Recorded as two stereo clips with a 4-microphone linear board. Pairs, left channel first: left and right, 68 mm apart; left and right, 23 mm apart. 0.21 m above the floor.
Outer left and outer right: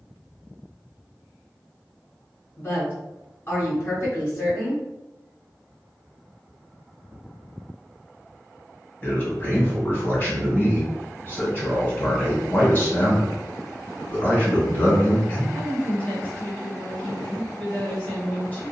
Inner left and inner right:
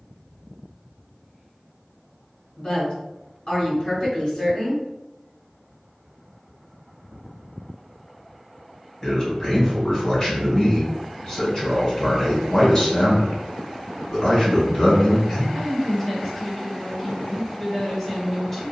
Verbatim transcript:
But are you perfectly certain? It is a painful reflection to me, said Charles Darnay, quite astounded, that I should have done him any— I'm content to leave the barkeep room without examining two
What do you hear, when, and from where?
2.6 s a woman speaking: 30° left (ahead or behind), 1.8 m
9.0 s a man speaking: 25° left (ahead or behind), 1.0 m
15.6 s a woman speaking: 20° left (ahead or behind), 1.1 m